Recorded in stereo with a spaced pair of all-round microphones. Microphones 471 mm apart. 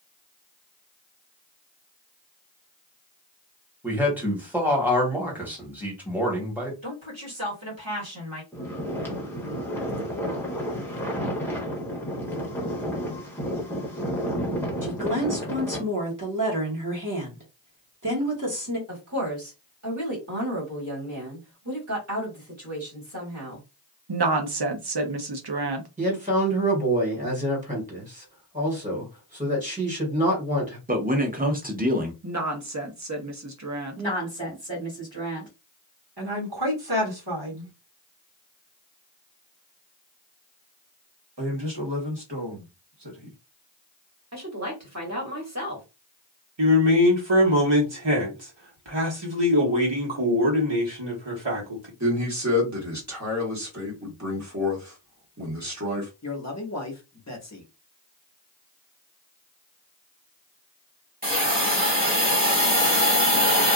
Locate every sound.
3.8 s a man speaking: 5° right (ahead or behind), 1.2 m
6.8 s a woman speaking: 70° right (ahead or behind), 1.5 m
8.5 s snoring: 5° left (ahead or behind), 0.8 m
14.8 s a woman speaking: 40° right (ahead or behind), 1.3 m
18.9 s a woman speaking: 30° right (ahead or behind), 1.6 m
24.1 s a woman speaking: 55° right (ahead or behind), 0.6 m
26.0 s a man speaking: 15° right (ahead or behind), 1.8 m
30.9 s a man speaking: 20° right (ahead or behind), 0.7 m
32.2 s a woman speaking: 35° right (ahead or behind), 0.7 m
34.0 s a woman speaking: 70° right (ahead or behind), 1.8 m
36.2 s a woman speaking: 50° right (ahead or behind), 1.4 m
41.4 s a man speaking: 60° right (ahead or behind), 1.3 m
44.3 s a woman speaking: 35° right (ahead or behind), 1.1 m
46.6 s a man speaking: 65° right (ahead or behind), 1.4 m
52.0 s a man speaking: 35° right (ahead or behind), 1.3 m
56.2 s a man speaking: 35° left (ahead or behind), 0.9 m
61.2 s a hiss: 20° right (ahead or behind), 1.2 m